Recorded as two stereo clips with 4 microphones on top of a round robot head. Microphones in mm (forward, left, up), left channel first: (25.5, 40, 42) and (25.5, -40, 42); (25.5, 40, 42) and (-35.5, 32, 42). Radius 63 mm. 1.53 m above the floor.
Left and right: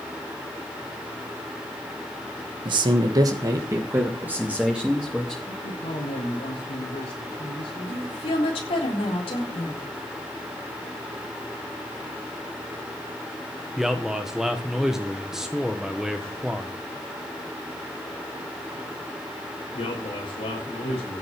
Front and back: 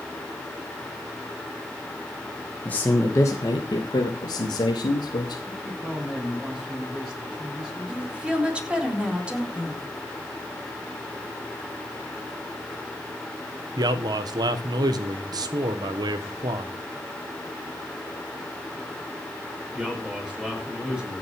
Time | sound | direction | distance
2.6 | a man speaking | 65° right | 1.4 m
5.5 | a man speaking | 110° left | 6.5 m
7.9 | a woman speaking | 115° left | 4 m
13.8 | a man speaking | 175° right | 1.3 m
19.7 | a man speaking | 115° left | 7.5 m